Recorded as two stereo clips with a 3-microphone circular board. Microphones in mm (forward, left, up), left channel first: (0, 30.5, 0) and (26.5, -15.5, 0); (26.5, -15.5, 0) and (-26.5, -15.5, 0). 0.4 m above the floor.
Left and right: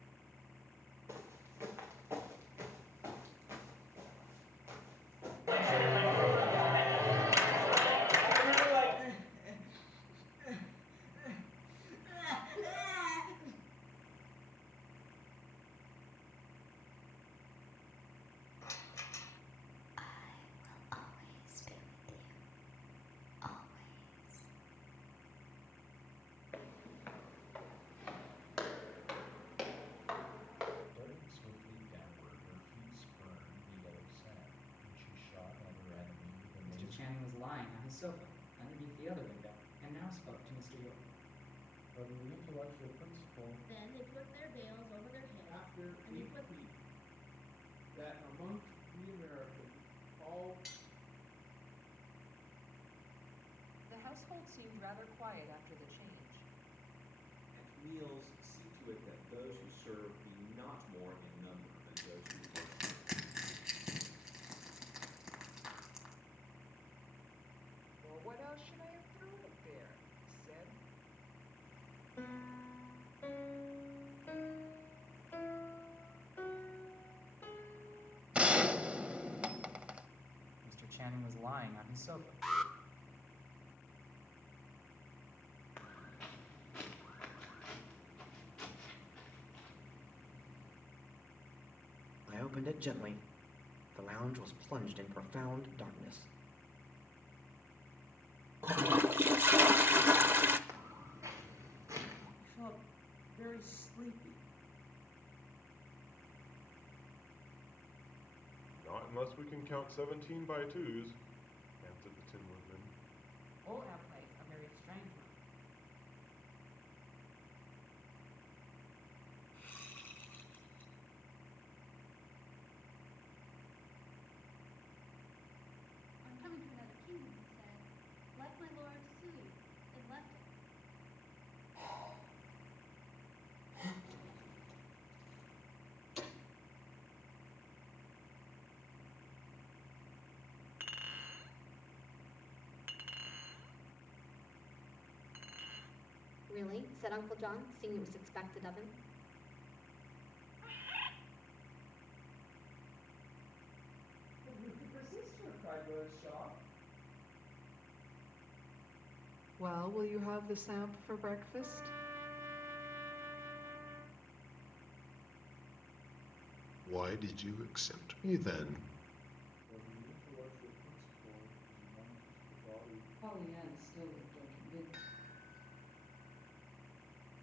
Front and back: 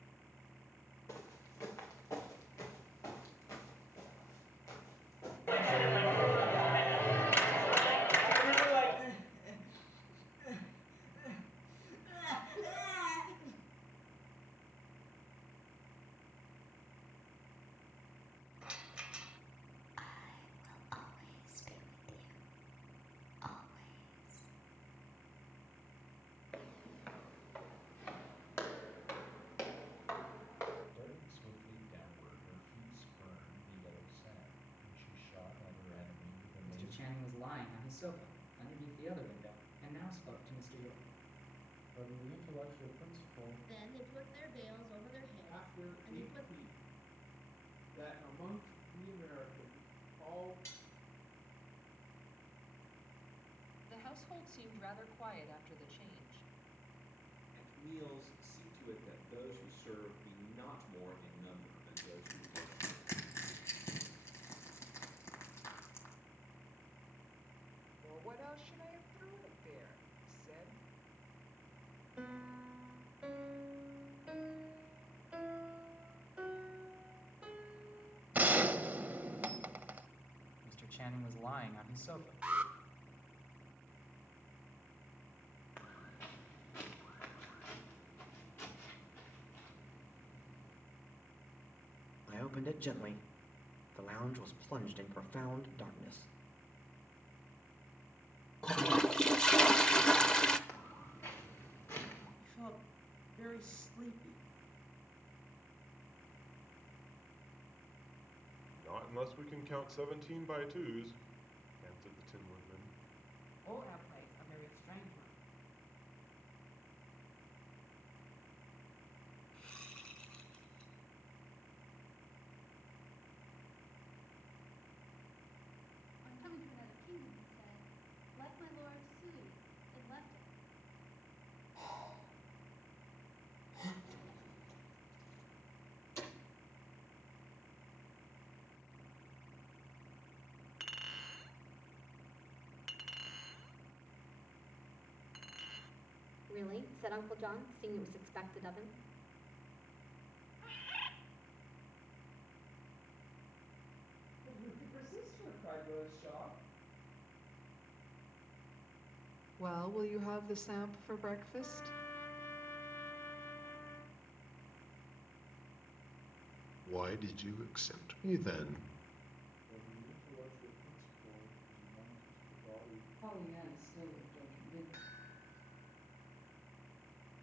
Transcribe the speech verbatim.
Channing was lying on his sofa, underneath the other window, and now spoke to Mister York. Pardon the intellectual principle. Then they put their veils over their heads. After a plea that amongst the Americans, all... The household seemed rather quiet after the change. At meals, see to it that those who serve be not more in number than those who receive. Well, what else should I have thrown it there? He said. Mister Channing was lying on his sofa. I opened it gently. The lounge was plunged in profound darkness. I felt very sleepy. Not unless we can count seventeen by twos, answered the Tin Woodman. Or our place a very strange one. On coming to another kingdom, he said, like my lord Sui, then left it. Really? Said Uncle John, seeing it was expected of him. But who could resist her? Cried Rose Shaw. Well, will you have the samp for breakfast? Why did you accept me then? Pardon the intellectual principle is united to the body. Pollyanna still looked over the window.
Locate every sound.
1.1 s footsteps: 20° right, 4.5 m; by 5.4 s 10° right, 11 m
5.5 s a clap: 45° right, 4.5 m
8.9 s crying: 10° left, 3.5 m
12.6 s a giggle: 15° left, 7 m
18.6 s a rattle: 110° left, 0.7 m
20.0 s whispering: 55° left, 3 m
26.5 s footsteps: 70° left, 3.5 m; by 30.8 s 20° left, 6 m
30.9 s a man speaking: 50° left, 9 m
36.6 s a man speaking: 40° left, 6.5 m
41.9 s a man speaking: 70° left, 2.5 m
43.7 s a woman speaking: 75° left, 2.5 m
45.5 s a man speaking: 5° right, 10 m
50.6 s cutlery clinking: 25° left, 4.5 m
53.9 s a woman speaking: 65° right, 2 m
57.5 s a man speaking: 25° right, 6 m
62.0 s crushing: 20° left, 2.5 m
68.0 s a woman speaking: 115° right, 1.5 m
72.2 s a piano: 115° left, 1.5 m
78.3 s a gunshot: 125° right, 0.7 m
80.6 s a man speaking: 55° right, 1.8 m
82.4 s an alarm: 145° right, 1.6 m
85.8 s footsteps: 50° left, 2.5 m; by 90.8 s 40° left, 6.5 m
92.3 s a man speaking: 25° right, 1.5 m
98.6 s a toilet flushing: 70° right, 0.8 m
100.7 s footsteps: 30° right, 4 m; by 102.3 s 40° right, 6 m
102.4 s a woman speaking: 70° left, 2.5 m
108.8 s a man speaking: 90° left, 1.3 m
113.7 s a woman speaking: 10° right, 2.5 m
119.5 s a whoosh: 65° left, 4.5 m
126.2 s a woman speaking: 5° left, 3.5 m
131.8 s breathing: straight ahead, 3.5 m
134.0 s keys jangling: 30° left, 8 m
140.8 s a clink: 85° right, 0.9 m
146.5 s a woman speaking: 160° right, 1.5 m
150.6 s a bird: 50° right, 1.4 m
154.4 s a woman speaking: 15° right, 7 m
159.6 s a woman speaking: 60° right, 1.0 m
161.6 s a trumpet: 30° right, 0.8 m
166.9 s a man speaking: 40° left, 0.9 m
169.7 s a man speaking: 5° right, 7.5 m
173.2 s a woman speaking: 35° left, 6.5 m
174.9 s a chime: 15° left, 3.5 m